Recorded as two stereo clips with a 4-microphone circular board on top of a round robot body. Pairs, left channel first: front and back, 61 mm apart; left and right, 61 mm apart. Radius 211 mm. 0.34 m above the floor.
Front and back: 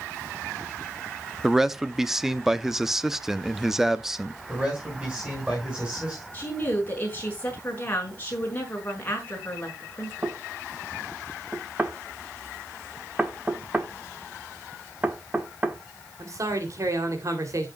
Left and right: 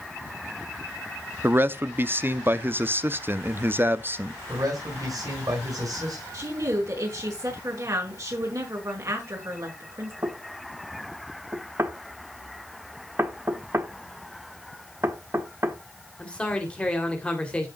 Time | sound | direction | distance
1.4 | a man speaking | 100° right | 1.0 m
4.5 | a man speaking | 100° right | 6.5 m
6.3 | a woman speaking | 60° right | 5.5 m
10.2 | knocking | 120° right | 1.7 m
16.2 | a man speaking | 160° left | 3 m